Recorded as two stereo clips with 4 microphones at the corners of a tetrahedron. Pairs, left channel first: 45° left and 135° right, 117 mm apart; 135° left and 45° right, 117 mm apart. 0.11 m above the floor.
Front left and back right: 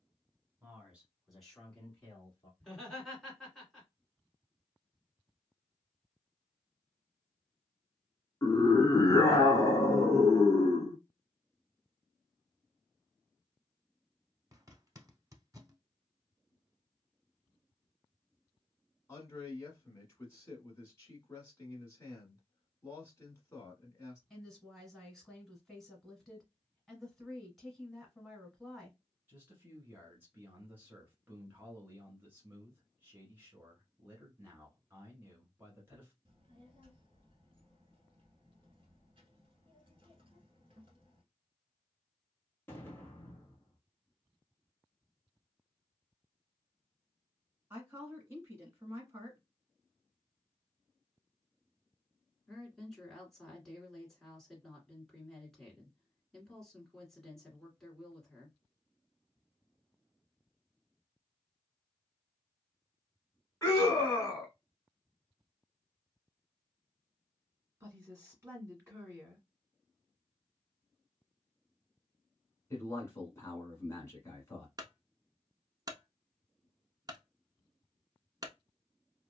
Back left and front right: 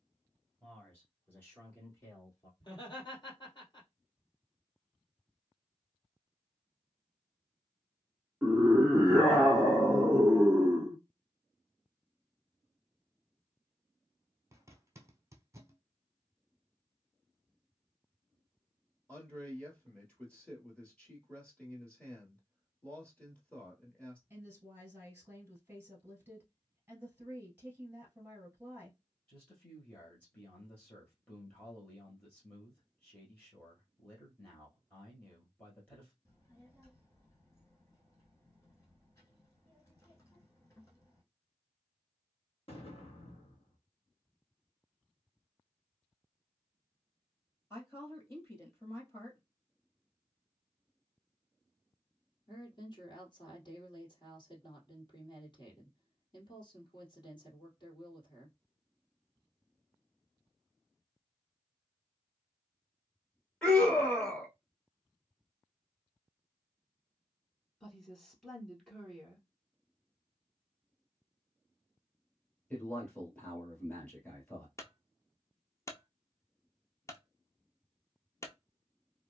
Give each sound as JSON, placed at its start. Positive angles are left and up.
{"t": 0.6, "sound": "a man speaking", "azimuth_deg": -165, "distance_m": 1.2}
{"t": 2.6, "sound": "laughter", "azimuth_deg": 130, "distance_m": 2.0}
{"t": 8.4, "sound": "a scream", "azimuth_deg": 25, "distance_m": 1.4}
{"t": 14.5, "sound": "a zipper", "azimuth_deg": -90, "distance_m": 0.8}
{"t": 19.1, "sound": "a man speaking", "azimuth_deg": 75, "distance_m": 1.2}
{"t": 24.3, "sound": "a woman speaking", "azimuth_deg": -40, "distance_m": 1.4}
{"t": 29.3, "sound": "a man speaking", "azimuth_deg": -175, "distance_m": 1.3}
{"t": 36.2, "sound": "a child speaking", "azimuth_deg": -175, "distance_m": 1.7}
{"t": 42.7, "sound": "an explosion", "azimuth_deg": 115, "distance_m": 1.1}
{"t": 47.7, "sound": "a woman speaking", "azimuth_deg": 180, "distance_m": 1.4}
{"t": 52.5, "sound": "a woman speaking", "azimuth_deg": 130, "distance_m": 1.8}
{"t": 63.6, "sound": "a scream", "azimuth_deg": 65, "distance_m": 1.2}
{"t": 67.8, "sound": "a woman speaking", "azimuth_deg": -150, "distance_m": 1.8}
{"t": 72.7, "sound": "a man speaking", "azimuth_deg": 70, "distance_m": 1.3}
{"t": 74.8, "sound": "a clunk", "azimuth_deg": -175, "distance_m": 0.6}